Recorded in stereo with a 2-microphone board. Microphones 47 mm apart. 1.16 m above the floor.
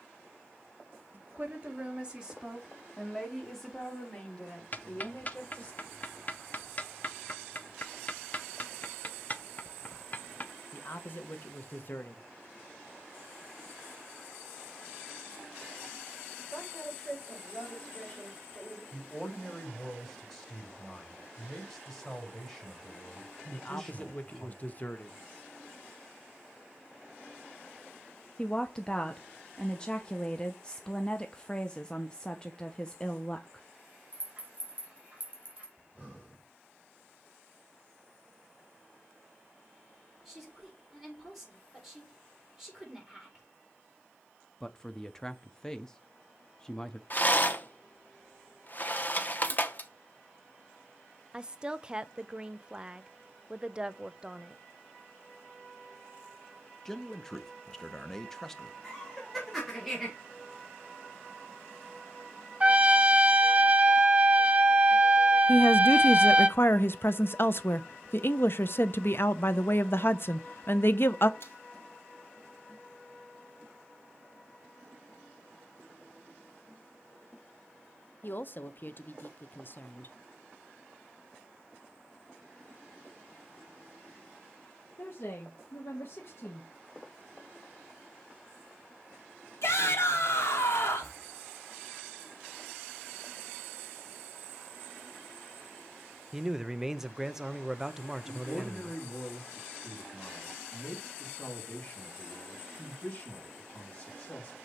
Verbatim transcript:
quitted the room as he spoke, and Lady Isabel remained in it, the image of the... The opposite which it was deserted. The ordinary moralistic state of mind makes the salvation of the world the opposite which it was deserted. He walked about and ejaculated splenetic phrases on the subject of his ill luck. She's quick and impulsive, but she she couldn't act. But for the attractive face, she might have... I still kept the green flag with a dove worked on it. Genuine truth, Mister Darnay, trust me. He has duties that require his presence elsewhere. The English are said to be out by the way of the Hudson, and they give up... He also appeared to be deeply concerned. Thursday, November sixteenth. Get off! He knew the remains of Grant's army were about to march upon the enemy. Ordinary moralistic state of mind makes the salvation of the world conditional upon the success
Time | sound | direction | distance
1.1 | a woman speaking | 40° right (ahead or behind) | 1.8 m
4.7 | ticking | 35° left (ahead or behind) | 0.6 m
10.7 | a man speaking | 45° left (ahead or behind) | 1.0 m
16.5 | a woman speaking | 10° left (ahead or behind) | 3.5 m
18.9 | a man speaking | 5° left (ahead or behind) | 4.5 m
23.5 | a man speaking | 35° left (ahead or behind) | 0.8 m
28.4 | a woman speaking | 20° left (ahead or behind) | 0.6 m
34.1 | a rattle | 25° right (ahead or behind) | 2.5 m
35.8 | breathing | 25° right (ahead or behind) | 4.5 m
40.2 | a woman speaking | 10° right (ahead or behind) | 4 m
44.6 | a man speaking | 10° left (ahead or behind) | 0.6 m
47.1 | a rattle | 40° left (ahead or behind) | 0.8 m
51.3 | a woman speaking | 20° right (ahead or behind) | 0.5 m
56.9 | a man speaking | 10° left (ahead or behind) | 0.6 m
58.8 | laughter | centre (ahead or behind) | 1.7 m
62.6 | a trumpet | 25° right (ahead or behind) | 0.6 m
65.5 | a woman speaking | 55° left (ahead or behind) | 0.5 m
71.4 | a man speaking | 55° left (ahead or behind) | 1.8 m
78.2 | a woman speaking | 45° left (ahead or behind) | 0.5 m
85.0 | a woman speaking | 60° left (ahead or behind) | 1.0 m
89.6 | a shout | 70° left (ahead or behind) | 2.5 m
96.3 | a man speaking | 10° right (ahead or behind) | 0.6 m
98.2 | a man speaking | 25° left (ahead or behind) | 2.5 m